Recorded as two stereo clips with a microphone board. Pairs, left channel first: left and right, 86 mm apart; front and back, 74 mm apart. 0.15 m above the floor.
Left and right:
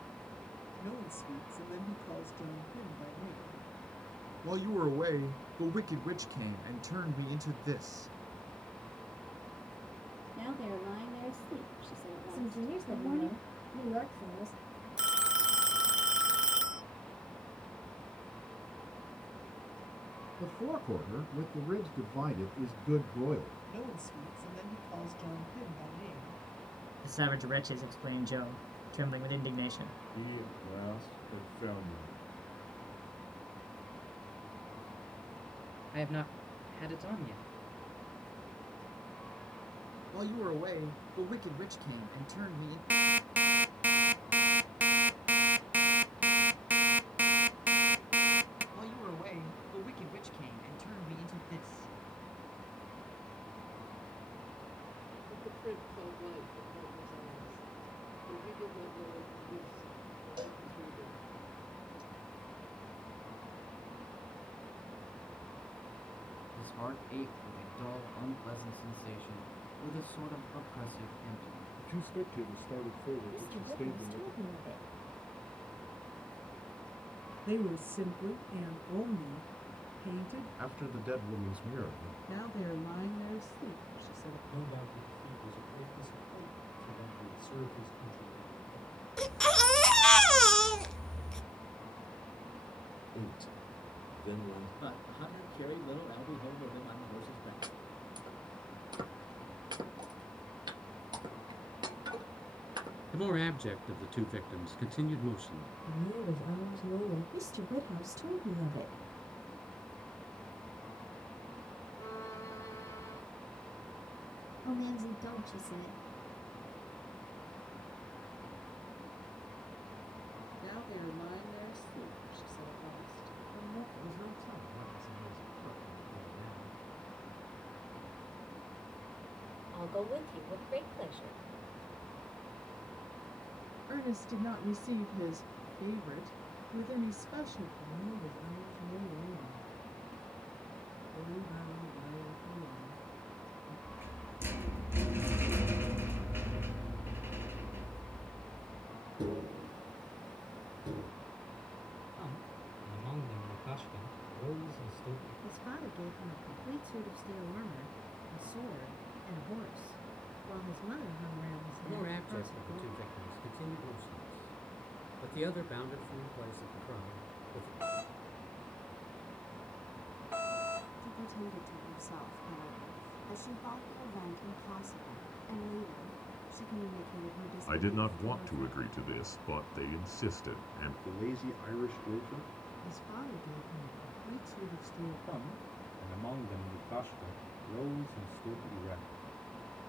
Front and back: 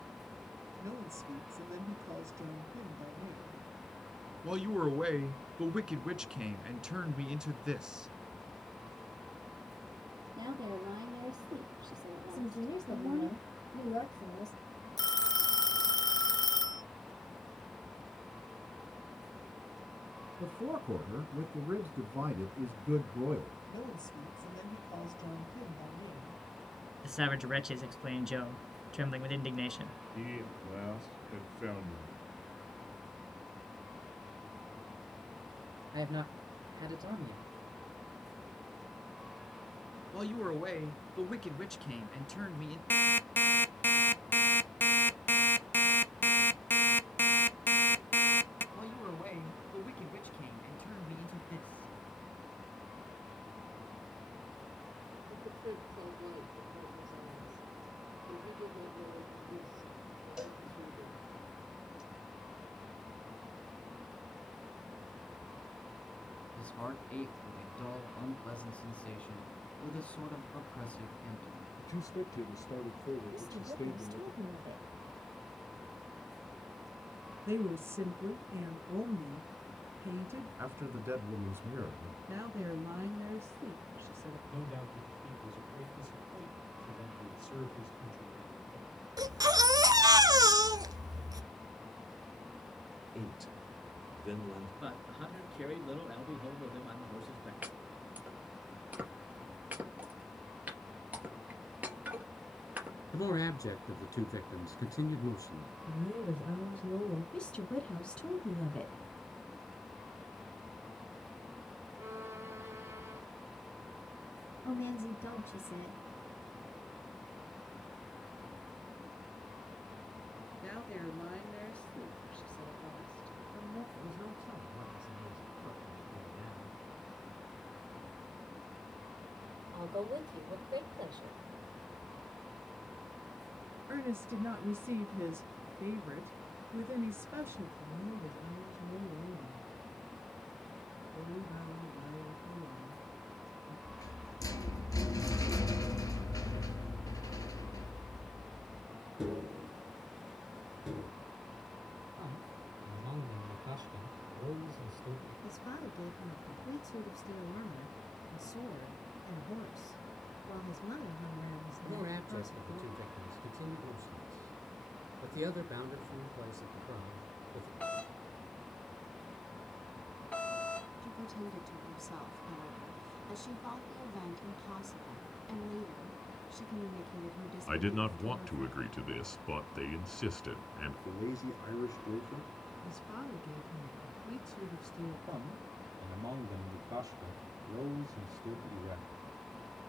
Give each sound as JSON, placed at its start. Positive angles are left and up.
{"t": 0.8, "sound": "a woman speaking", "azimuth_deg": 145, "distance_m": 2.5}
{"t": 4.4, "sound": "a man speaking", "azimuth_deg": -105, "distance_m": 1.4}
{"t": 10.4, "sound": "a woman speaking", "azimuth_deg": -165, "distance_m": 3.5}
{"t": 12.3, "sound": "a woman speaking", "azimuth_deg": -5, "distance_m": 3.0}
{"t": 15.0, "sound": "a phone ringing", "azimuth_deg": -10, "distance_m": 1.3}
{"t": 20.4, "sound": "a man speaking", "azimuth_deg": -160, "distance_m": 1.2}
{"t": 23.7, "sound": "a woman speaking", "azimuth_deg": 10, "distance_m": 3.0}
{"t": 27.0, "sound": "a man speaking", "azimuth_deg": -100, "distance_m": 1.5}
{"t": 30.1, "sound": "a man speaking", "azimuth_deg": 95, "distance_m": 3.0}
{"t": 35.9, "sound": "a man speaking", "azimuth_deg": -175, "distance_m": 3.0}
{"t": 40.1, "sound": "a man speaking", "azimuth_deg": -85, "distance_m": 1.4}
{"t": 42.9, "sound": "an alarm clock", "azimuth_deg": -35, "distance_m": 0.7}
{"t": 48.7, "sound": "a man speaking", "azimuth_deg": 20, "distance_m": 1.1}
{"t": 55.3, "sound": "a woman speaking", "azimuth_deg": -165, "distance_m": 4.0}
{"t": 60.4, "sound": "a cowbell", "azimuth_deg": -100, "distance_m": 3.5}
{"t": 66.6, "sound": "a man speaking", "azimuth_deg": 45, "distance_m": 1.2}
{"t": 71.8, "sound": "a man speaking", "azimuth_deg": 25, "distance_m": 2.0}
{"t": 73.3, "sound": "a woman speaking", "azimuth_deg": -160, "distance_m": 3.0}
{"t": 77.5, "sound": "a woman speaking", "azimuth_deg": -145, "distance_m": 2.0}
{"t": 80.6, "sound": "a man speaking", "azimuth_deg": -155, "distance_m": 1.6}
{"t": 82.3, "sound": "a woman speaking", "azimuth_deg": 130, "distance_m": 1.8}
{"t": 84.5, "sound": "a man speaking", "azimuth_deg": 85, "distance_m": 3.0}
{"t": 89.2, "sound": "a baby crying", "azimuth_deg": 170, "distance_m": 1.2}
{"t": 93.2, "sound": "a man speaking", "azimuth_deg": 90, "distance_m": 3.0}
{"t": 94.8, "sound": "a man speaking", "azimuth_deg": 95, "distance_m": 3.0}
{"t": 97.6, "sound": "chopping", "azimuth_deg": -115, "distance_m": 3.0}
{"t": 103.1, "sound": "a man speaking", "azimuth_deg": 10, "distance_m": 1.7}
{"t": 105.9, "sound": "a woman speaking", "azimuth_deg": 70, "distance_m": 3.0}
{"t": 107.3, "sound": "a woman speaking", "azimuth_deg": -70, "distance_m": 1.9}
{"t": 112.0, "sound": "a violin", "azimuth_deg": 135, "distance_m": 1.9}
{"t": 114.7, "sound": "a woman speaking", "azimuth_deg": 50, "distance_m": 2.5}
{"t": 120.6, "sound": "a woman speaking", "azimuth_deg": 70, "distance_m": 2.5}
{"t": 124.0, "sound": "a man speaking", "azimuth_deg": -110, "distance_m": 1.8}
{"t": 129.7, "sound": "a woman speaking", "azimuth_deg": -165, "distance_m": 4.0}
{"t": 133.9, "sound": "a woman speaking", "azimuth_deg": -125, "distance_m": 3.0}
{"t": 137.8, "sound": "a woman speaking", "azimuth_deg": 35, "distance_m": 2.0}
{"t": 143.8, "sound": "a rattle", "azimuth_deg": -30, "distance_m": 2.5}
{"t": 149.2, "sound": "tapping", "azimuth_deg": -100, "distance_m": 2.0}
{"t": 152.2, "sound": "a man speaking", "azimuth_deg": -170, "distance_m": 4.0}
{"t": 155.4, "sound": "a woman speaking", "azimuth_deg": -20, "distance_m": 2.0}
{"t": 161.8, "sound": "a man speaking", "azimuth_deg": 150, "distance_m": 3.0}
{"t": 167.8, "sound": "a doorbell", "azimuth_deg": -55, "distance_m": 1.7}
{"t": 171.0, "sound": "a woman speaking", "azimuth_deg": 80, "distance_m": 1.5}
{"t": 177.7, "sound": "a man speaking", "azimuth_deg": 80, "distance_m": 1.5}
{"t": 181.1, "sound": "a man speaking", "azimuth_deg": 15, "distance_m": 2.5}
{"t": 182.8, "sound": "a woman speaking", "azimuth_deg": 75, "distance_m": 2.0}
{"t": 185.3, "sound": "a man speaking", "azimuth_deg": 155, "distance_m": 2.5}